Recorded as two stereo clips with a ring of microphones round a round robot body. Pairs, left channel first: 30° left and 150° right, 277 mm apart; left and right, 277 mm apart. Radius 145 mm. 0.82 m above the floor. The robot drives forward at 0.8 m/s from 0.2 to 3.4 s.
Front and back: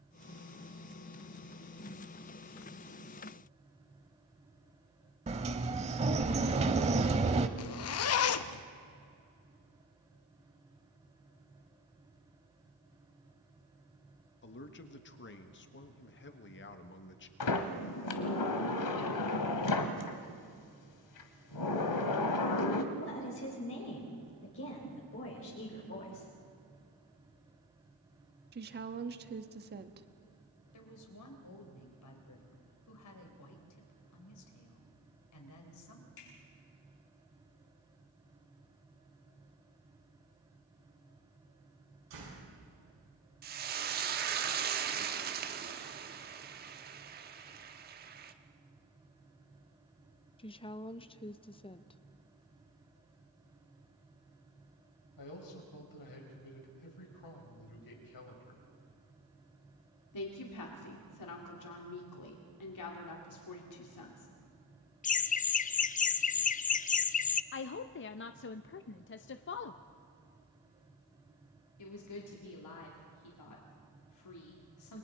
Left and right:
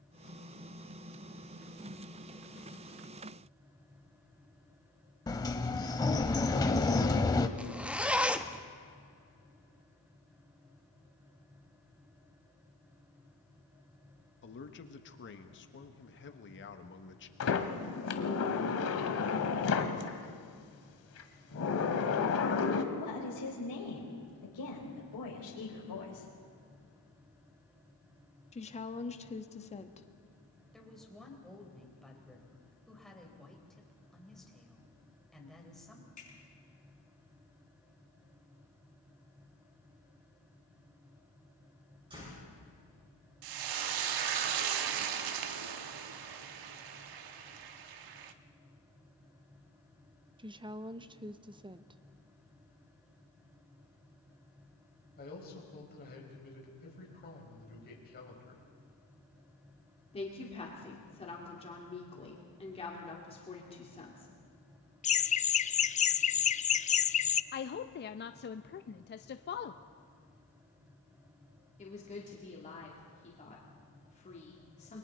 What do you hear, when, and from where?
5.3 s a sliding door: 160° left, 0.7 m
7.6 s a zipper: 5° right, 0.8 m
14.4 s a man speaking: 60° left, 1.4 m
17.4 s a sliding door: 50° left, 1.5 m
22.9 s a woman speaking: 75° left, 3.5 m
28.5 s a woman speaking: 155° left, 1.1 m
30.7 s a woman speaking: straight ahead, 3.5 m
36.2 s a finger snap: 25° left, 7.5 m
42.1 s a door slam: 165° right, 7.5 m
43.4 s frying: 90° right, 0.9 m
50.4 s a woman speaking: 30° right, 0.7 m
55.2 s a man speaking: 30° left, 5 m
60.1 s a woman speaking: 20° left, 2.5 m
65.0 s laughter: 55° left, 0.6 m
67.5 s a woman speaking: 55° left, 0.6 m
71.8 s a woman speaking: 25° left, 2.5 m